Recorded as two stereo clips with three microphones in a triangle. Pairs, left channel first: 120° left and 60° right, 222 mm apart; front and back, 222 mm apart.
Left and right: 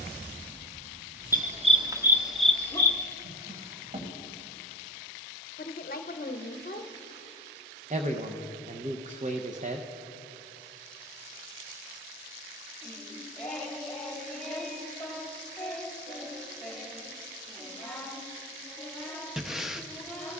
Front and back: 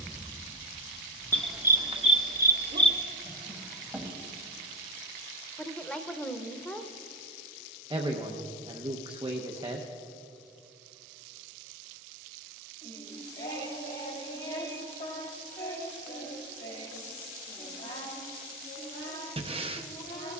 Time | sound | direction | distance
1.3 | a dog barking | 75° right | 0.7 m
3.2 | a drawer | 95° right | 1.3 m
5.6 | a woman speaking | 85° left | 0.6 m
7.9 | a man speaking | 115° right | 0.7 m
12.8 | singing | 35° left | 2 m
19.4 | breathing | 145° right | 0.6 m